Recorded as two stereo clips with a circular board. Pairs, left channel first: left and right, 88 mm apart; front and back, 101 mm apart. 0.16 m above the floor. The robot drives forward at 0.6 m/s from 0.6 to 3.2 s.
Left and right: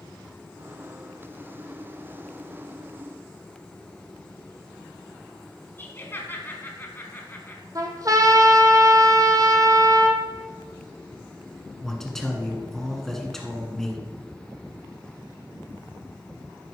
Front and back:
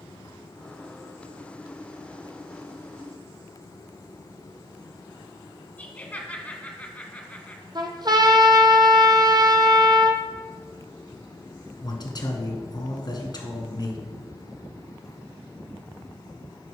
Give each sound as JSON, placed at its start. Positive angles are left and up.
{"t": 5.8, "sound": "laughter", "azimuth_deg": 60, "distance_m": 1.1}
{"t": 7.8, "sound": "a trumpet", "azimuth_deg": -135, "distance_m": 0.9}
{"t": 11.8, "sound": "a man speaking", "azimuth_deg": 5, "distance_m": 1.6}